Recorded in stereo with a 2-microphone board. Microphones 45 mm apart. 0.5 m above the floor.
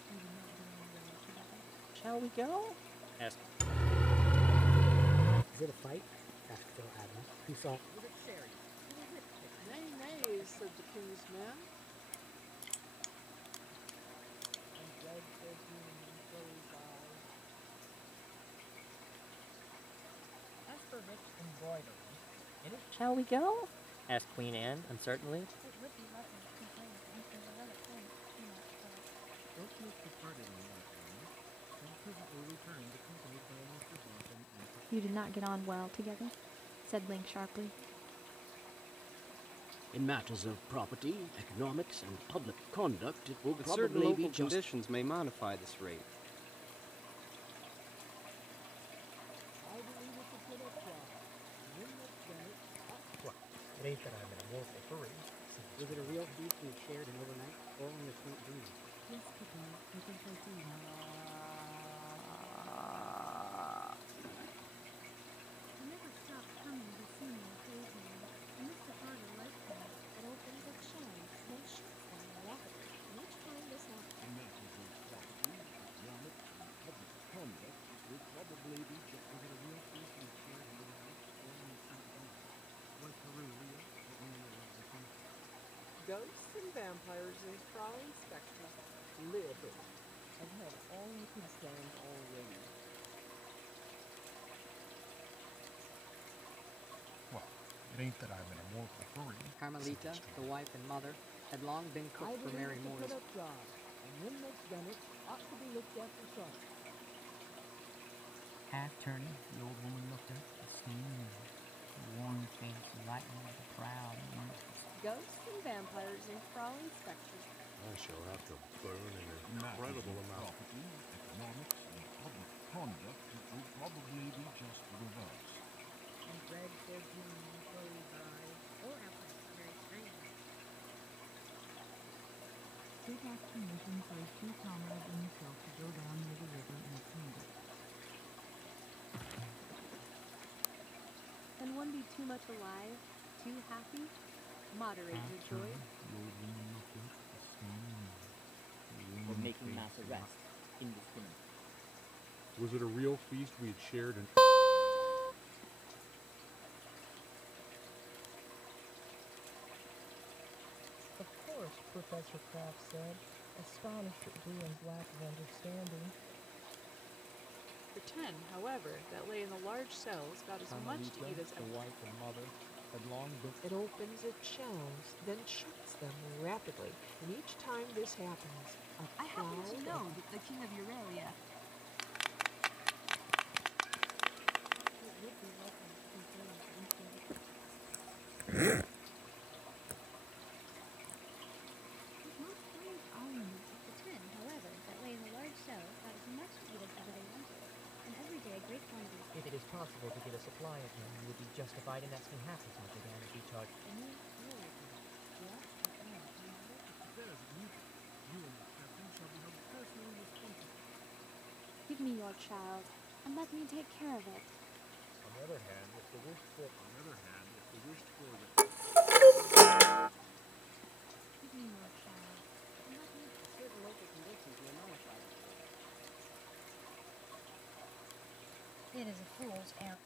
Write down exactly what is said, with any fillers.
Shall we go? Ask. Is it a fight? Asked Phil Adams, who saw. Nay, nay, said the king's man. And dead said he in Phil's eyes. As for rich embroidery, it is. Shall we go? Asked Queen Anne, uncertainly. It would be lovely to complain if there's another thing too much for it. Goldsmith departed on that morning, and presently returned accompanied by Mister Boffin and. You did not get on well together, said Link sharply. In matters of property, economics, and public conduct, it will but probably certain local be just conditions may modify this rate. I believe it's a good What? It ain't that I'm in a mortal hurry. Was it a real feast we shared an overnight, or only a sweet dream? Yes, Papa, I think I see. I never stopped coming to see me occasionally. I missed a part of life there. It opened with shelves, no ships on the water. Much time this happened. In matters of property, economics, and public conduct, it will probably be just as a real feast we shared an overnight, or only a sweet dream. Was Peru real, or only a lovely fantasy? Ghosts and vampires and crawling specters. Living. I've had all you could stand already. Well, it ain't that I'm in a mortal hurry. Carmelita, the wife and mother, had long been cook for Mary Moore's. I believe job, and when that's done it, ought to be looked after some. Half turning, the old woman looked up, the steam, the worn face lightened with a proud and earnestness. Ghosts and vampires and crawling specters. I shall have to burn an incredible amount. Property, economics, and public conduct, it will probably be just the reverse. And bread for human clothes eyes. Oh, apples, very strange. State asked permission for his two comrades and himself to go down near the river and attend it. Can one be too much alive? Too happy? Moderate your joy. Or making mass arrests indiscriminate. Was it a real feast we had shared and Of course, Professor Kraft said, astonished at Brian's lack of understanding. The ten, however, that lay in the large cells got as much to eat as the wife and mother had long been. It opens its shelves, then shuts them rapidly, and each time this happens, a I happen to know that the king of Euralia. If it is possible to get a supply of him, you would be justified in asking half as much again as you charge. Give me your child, and let me take care of it. On the other hand, if the wished for, on the other hand, if the wished for the... Give me your child, and let me... Certain local conditions will nullify it. It is a fool's errand.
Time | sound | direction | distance
0.1 | a woman speaking | 5° right (ahead or behind) | ?
1.9 | a man speaking | centre (ahead or behind) | ?
3.6 | a siren | 25° left (ahead or behind) | ?
5.5 | a man speaking | 45° left (ahead or behind) | ?
7.9 | a man speaking | 65° right (ahead or behind) | ?
9.6 | a woman speaking | 15° left (ahead or behind) | ?
12.1 | crushing | 15° left (ahead or behind) | ?
14.8 | a woman speaking | 10° left (ahead or behind) | ?
20.7 | a man speaking | 50° left (ahead or behind) | ?
22.9 | a man speaking | 35° left (ahead or behind) | ?
25.6 | a woman speaking | 45° right (ahead or behind) | ?
29.6 | a man speaking | 45° right (ahead or behind) | ?
34.9 | a woman speaking | 25° right (ahead or behind) | ?
39.9 | a man speaking | 20° right (ahead or behind) | ?
43.6 | a man speaking | 15° left (ahead or behind) | ?
49.6 | a woman speaking | 5° right (ahead or behind) | ?
53.2 | a man speaking | 35° left (ahead or behind) | ?
55.8 | a man speaking | 15° left (ahead or behind) | ?
59.1 | a woman speaking | 55° left (ahead or behind) | ?
60.6 | frying | 35° left (ahead or behind) | ?
64.1 | a drawer | 55° left (ahead or behind) | ?
65.8 | a woman speaking | 55° right (ahead or behind) | ?
70.2 | a woman speaking | 10° left (ahead or behind) | ?
74.2 | a man speaking | 40° left (ahead or behind) | ?
79.3 | a man speaking | 25° left (ahead or behind) | ?
86.0 | a woman speaking | 35° left (ahead or behind) | ?
90.4 | a woman speaking | 80° right | ?
97.3 | a man speaking | centre (ahead or behind) | ?
99.6 | a man speaking | 20° right (ahead or behind) | ?
102.2 | a woman speaking | 20° left (ahead or behind) | ?
108.7 | a man speaking | 45° left (ahead or behind) | ?
115.0 | a woman speaking | 25° left (ahead or behind) | ?
117.8 | a man speaking | 20° right (ahead or behind) | ?
119.5 | a man speaking | 50° left (ahead or behind) | ?
126.3 | a woman speaking | 85° right | ?
128.8 | a woman speaking | 10° right (ahead or behind) | ?
133.1 | a woman speaking | 40° left (ahead or behind) | ?
139.1 | a splash | 10° left (ahead or behind) | ?
141.6 | a woman speaking | 20° left (ahead or behind) | ?
145.1 | a man speaking | 45° left (ahead or behind) | ?
149.3 | a man speaking | 70° right (ahead or behind) | ?
152.6 | a man speaking | 5° right (ahead or behind) | ?
154.4 | a guitar | 25° right (ahead or behind) | ?
161.2 | a woman speaking | 10° left (ahead or behind) | ?
167.9 | a woman speaking | 5° left (ahead or behind) | ?
170.7 | a man speaking | 30° left (ahead or behind) | ?
173.6 | a woman speaking | 25° left (ahead or behind) | ?
179.2 | a woman speaking | centre (ahead or behind) | ?
182.0 | a clap | 10° right (ahead or behind) | ?
185.0 | a woman speaking | 70° left (ahead or behind) | ?
187.3 | a zipper | 75° right (ahead or behind) | ?
192.2 | a woman speaking | 30° right (ahead or behind) | ?
193.9 | a woman speaking | 20° left (ahead or behind) | ?
199.3 | a man speaking | 5° right (ahead or behind) | ?
203.9 | a woman speaking | 25° left (ahead or behind) | ?
207.0 | a man speaking | 70° right (ahead or behind) | ?
211.9 | a woman speaking | 10° right (ahead or behind) | ?
215.2 | a man speaking | 60° left (ahead or behind) | ?
216.8 | a man speaking | 20° left (ahead or behind) | ?
218.6 | a chime | 55° right (ahead or behind) | ?
221.4 | a woman speaking | 5° left (ahead or behind) | ?
223.4 | a man speaking | 80° left | ?
228.9 | a woman speaking | 5° right (ahead or behind) | ?